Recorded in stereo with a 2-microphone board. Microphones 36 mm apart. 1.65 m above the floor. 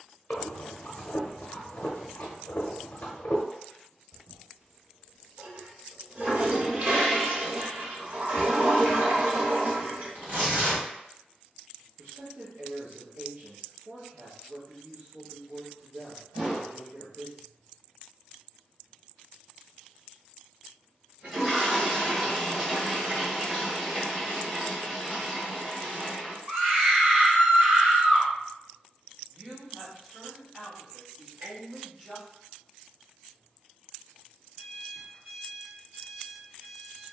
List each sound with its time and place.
0.3 s breathing: 55° left (ahead or behind), 0.6 m
4.1 s a toilet flushing: 55° right (ahead or behind), 0.6 m
10.2 s tearing paper: 65° right (ahead or behind), 1.3 m
12.0 s a woman speaking: 80° right, 1.1 m
16.4 s a whoosh: 20° right (ahead or behind), 1.3 m
21.2 s a toilet flushing: 40° right (ahead or behind), 1.5 m
26.5 s a scream: 65° right (ahead or behind), 1.2 m
29.3 s a woman speaking: 10° right (ahead or behind), 0.9 m
31.3 s dripping: 70° right (ahead or behind), 1.4 m
34.6 s an alarm clock: 45° right (ahead or behind), 1.4 m